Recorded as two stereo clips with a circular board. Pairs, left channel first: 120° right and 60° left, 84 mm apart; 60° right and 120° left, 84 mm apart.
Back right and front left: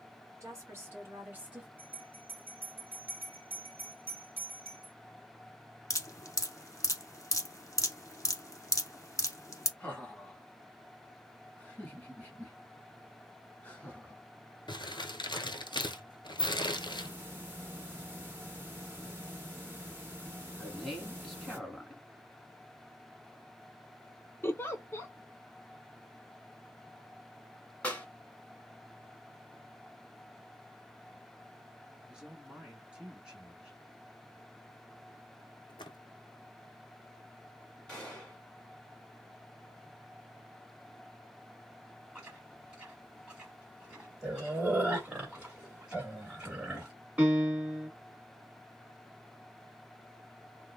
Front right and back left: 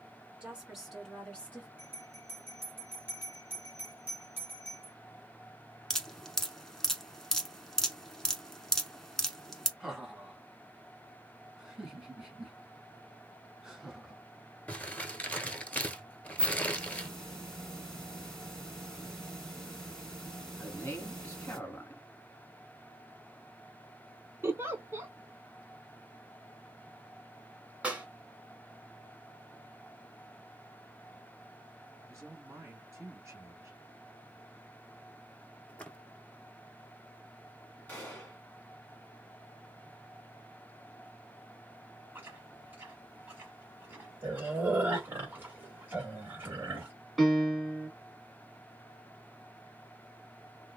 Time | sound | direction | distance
0.4 | a woman speaking | 55° left | 1.6 m
1.8 | a bell | 90° left | 1.6 m
5.9 | dripping | 140° right | 0.6 m
9.8 | laughter | 165° right | 1.2 m
14.7 | crumpling | 130° right | 0.7 m
16.4 | a hiss | 20° left | 1.3 m
20.6 | a man speaking | 30° right | 1.3 m
24.4 | a giggle | straight behind | 0.5 m
27.8 | a clap | straight behind | 1.0 m
32.1 | a man speaking | 130° left | 1.9 m
35.7 | a splash | 135° right | 0.5 m
37.9 | a gunshot | 60° right | 1.5 m
42.1 | chewing | 120° left | 1.5 m
47.2 | a piano | 25° left | 1.2 m